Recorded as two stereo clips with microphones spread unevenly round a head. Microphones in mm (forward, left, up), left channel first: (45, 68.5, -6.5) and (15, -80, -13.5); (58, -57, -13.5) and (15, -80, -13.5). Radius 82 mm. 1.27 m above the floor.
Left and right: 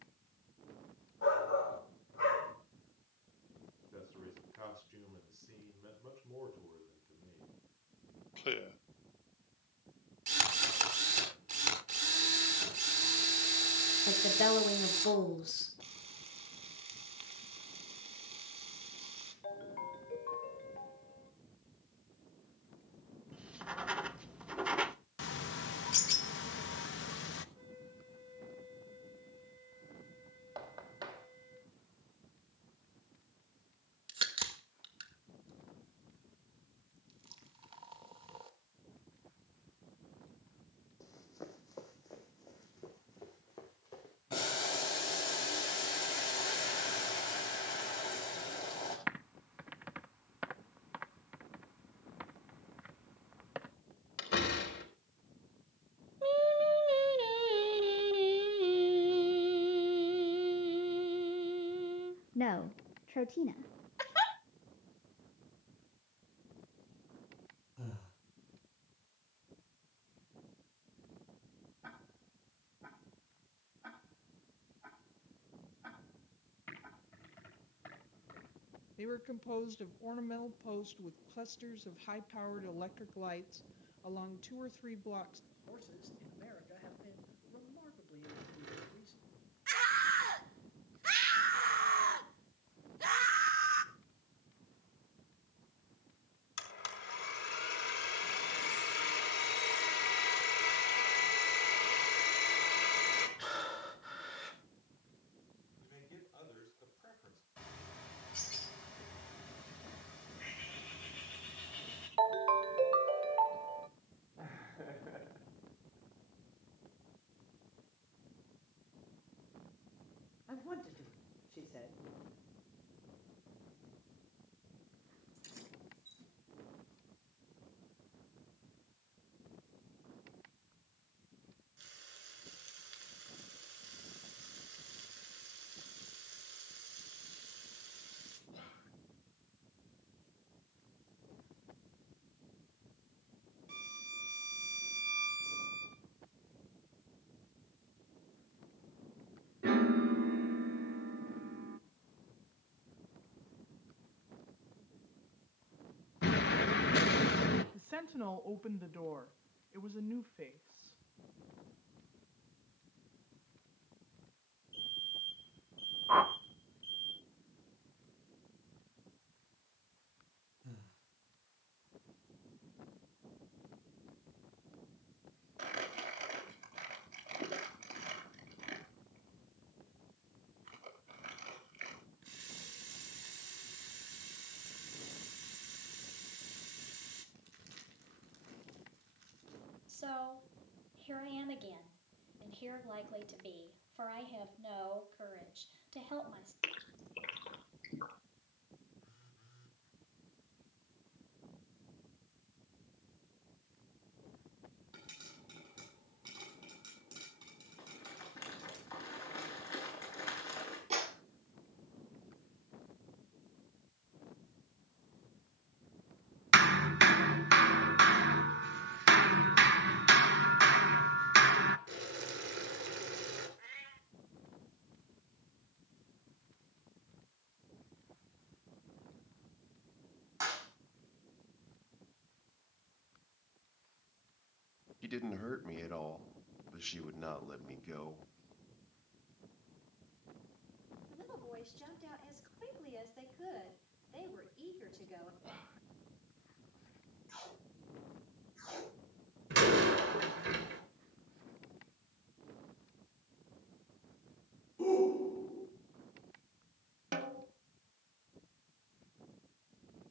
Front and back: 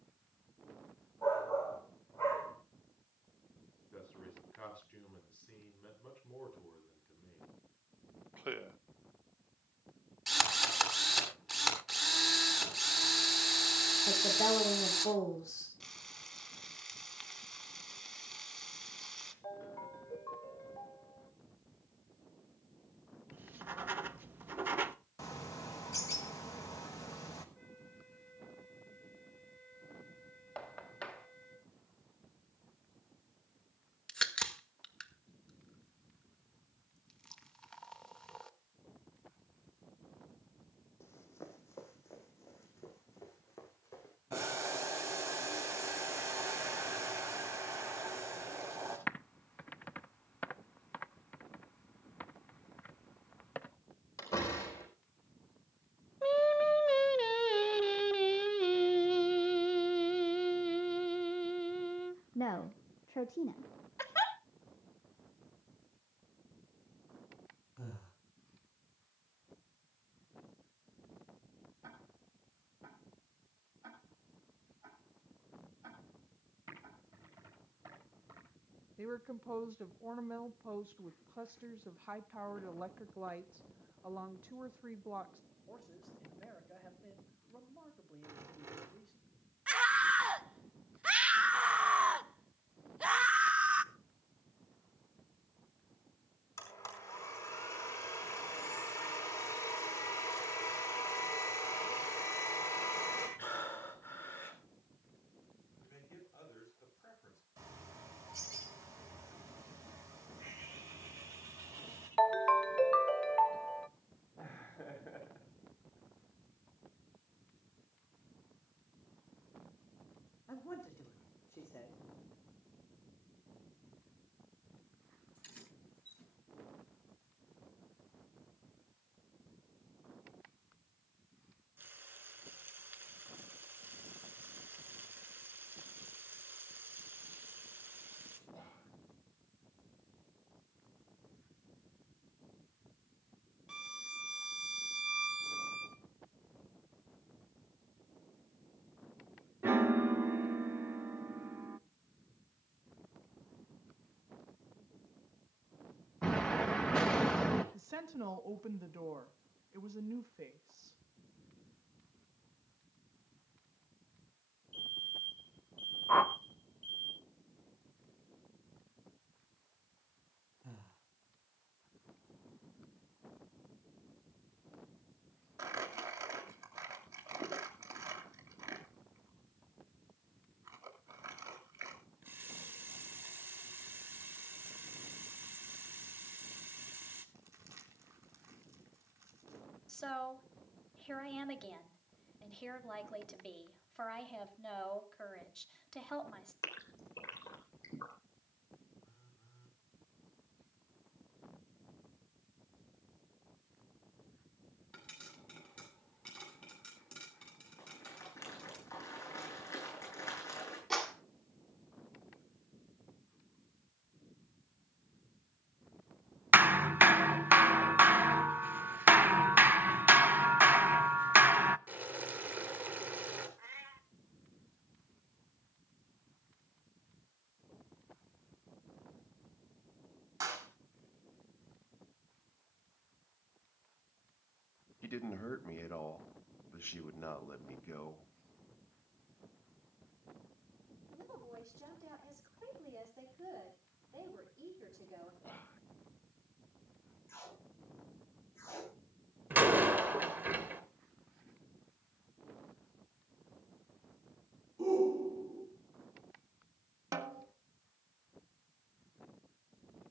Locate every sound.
1.2 s a shout: 90° left, 3.5 m
3.9 s a man speaking: 30° right, 9.5 m
8.4 s a man speaking: 135° left, 0.5 m
10.3 s a drill: 60° right, 7.5 m
14.1 s a woman speaking: 65° left, 4 m
15.8 s frying: 50° right, 3 m
19.4 s a ringtone: 50° left, 3 m
23.3 s writing: 175° left, 0.6 m
25.2 s a bird: 85° left, 1.0 m
27.6 s a flute: 40° right, 10 m
30.6 s knocking: 40° right, 2.5 m
34.1 s a crack: 45° right, 1.9 m
41.0 s running footsteps: 15° left, 2.5 m
44.3 s boiling: 145° left, 6.5 m
49.1 s typing on a keyboard: 20° right, 0.7 m
54.2 s a door slam: 70° left, 4 m
56.2 s singing: 45° right, 1.0 m
62.4 s a woman speaking: 35° left, 0.7 m
64.0 s a giggle: 10° left, 1.7 m
67.8 s breathing: 10° right, 9.5 m
71.8 s ticking: 175° right, 5.5 m
76.7 s typing on a keyboard: 160° left, 7.5 m
79.0 s a woman speaking: 130° left, 0.7 m
85.5 s a man speaking: 120° left, 2.5 m
88.2 s a rattle: 125° right, 3 m
89.7 s a scream: 90° right, 1.0 m
96.6 s a blender: 75° left, 4.5 m
103.4 s breathing: 10° right, 3.5 m
105.8 s a man speaking: 10° left, 9 m
107.6 s a bird: 160° left, 7 m
112.2 s a ringtone: 45° right, 0.5 m
114.4 s laughter: 25° right, 4 m
120.5 s a man speaking: straight ahead, 2.5 m
125.3 s keys jangling: 30° right, 8.5 m
131.8 s frying: 105° right, 4.5 m
138.5 s whispering: 100° left, 3 m
143.7 s a violin: 75° right, 2 m
149.6 s a piano: 115° right, 0.6 m
156.2 s an explosion: 110° left, 0.9 m
157.7 s a woman speaking: straight behind, 1.1 m
164.7 s a fire alarm: 30° right, 8.5 m
166.1 s a whoosh: 25° right, 1.2 m
170.6 s breathing: 100° right, 2.5 m
175.6 s crumpling: 150° right, 3 m
182.2 s a running tap: 110° right, 3 m
187.3 s crumpling: 135° right, 4.5 m
189.9 s a woman speaking: 50° right, 3.5 m
196.6 s a gasp: 40° left, 3 m
199.0 s a phone buzzing: 95° left, 4 m
204.9 s a pop: 40° right, 8.5 m
207.8 s a rattle: 5° left, 9 m
210.9 s a clap: 55° right, 8.5 m
216.5 s hammering: 100° right, 0.6 m
221.9 s boiling: 100° right, 3.5 m
223.6 s a cat meowing: 135° right, 1.9 m
230.4 s a clap: 175° right, 8 m
235.0 s a man speaking: 10° right, 2.0 m
241.1 s a woman speaking: 170° left, 7.5 m
245.4 s whispering: 20° right, 1.0 m
247.3 s tape being pulled: 5° right, 8.5 m
249.5 s a door slam: 100° right, 3 m
254.8 s a shout: 160° left, 2 m
257.1 s a snare drum: 150° right, 1.6 m